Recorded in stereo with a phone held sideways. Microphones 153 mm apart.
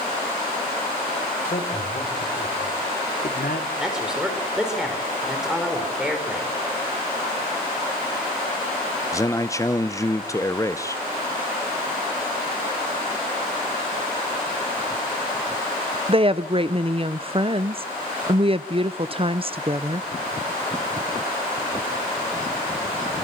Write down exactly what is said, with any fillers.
That's your sword. Let's have it. That's all I want. Fair play. Then I challenge you to a race. They have a great many young friends, and we have beautiful times together.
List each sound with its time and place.
1.4 s a man speaking: 85° left, 5 m; by 3.7 s 80° left, 3 m
3.8 s a man speaking: 5° right (ahead or behind), 5 m
9.1 s a man speaking: 20° left (ahead or behind), 0.7 m
16.1 s a woman speaking: 35° right (ahead or behind), 0.6 m